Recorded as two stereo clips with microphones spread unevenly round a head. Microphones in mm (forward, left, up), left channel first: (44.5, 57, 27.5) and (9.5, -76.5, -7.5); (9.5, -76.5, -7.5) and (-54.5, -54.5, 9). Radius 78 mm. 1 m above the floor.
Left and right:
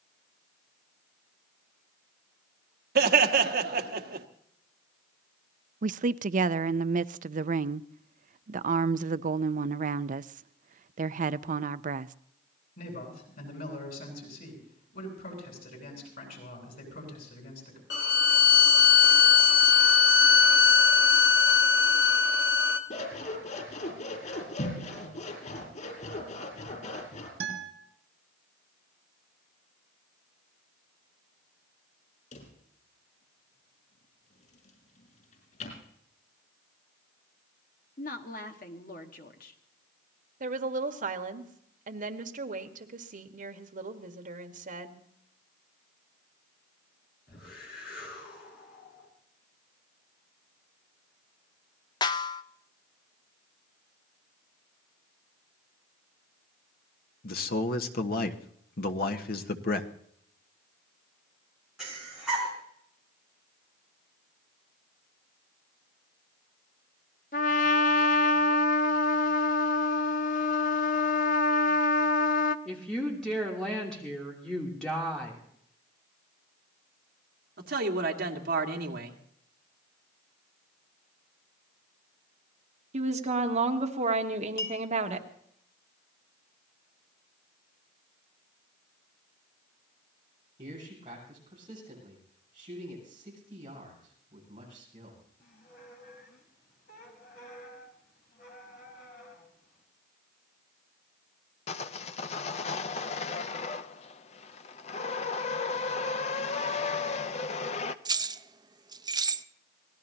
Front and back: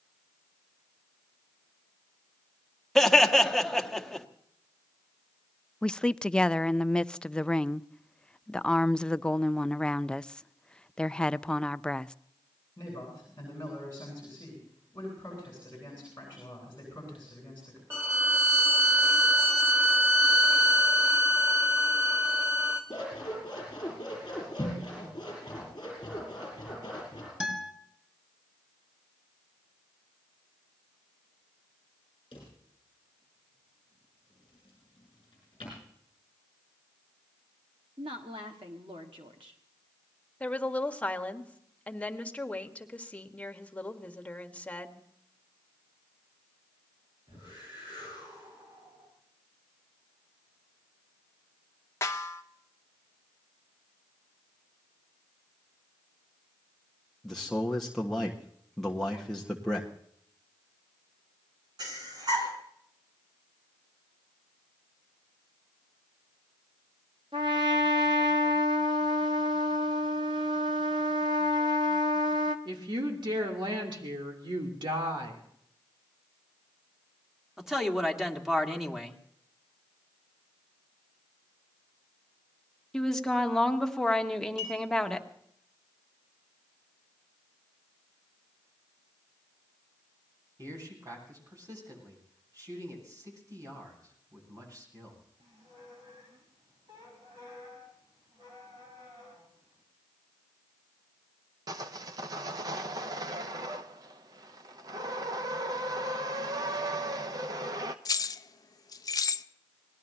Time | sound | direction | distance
3.0 | laughter | 105° right | 1.5 m
5.8 | a woman speaking | 90° right | 0.5 m
12.8 | a man speaking | 60° left | 10 m
17.9 | a violin | 80° left | 1.4 m
22.9 | scissors | 45° left | 6.5 m
27.4 | a guitar | 125° right | 6.5 m
32.3 | a drawer | 45° left | 7 m
38.0 | a woman speaking | 120° left | 1.6 m
40.4 | a woman speaking | 85° right | 1.6 m
47.3 | a whoosh | 110° left | 4 m
52.0 | a snare drum | 10° left | 0.7 m
57.2 | a man speaking | 65° left | 1.3 m
61.8 | breathing | 165° left | 6 m
67.3 | a trumpet | 115° left | 0.7 m
72.7 | a woman speaking | 165° left | 3 m
77.6 | a man speaking | 115° right | 2 m
82.9 | a woman speaking | 95° right | 1.5 m
84.6 | a clink | 80° left | 4 m
90.6 | a man speaking | 165° right | 9 m
95.4 | a squeak | 110° left | 3.5 m
101.7 | sawing | 125° left | 0.6 m
108.0 | keys jangling | 45° right | 0.7 m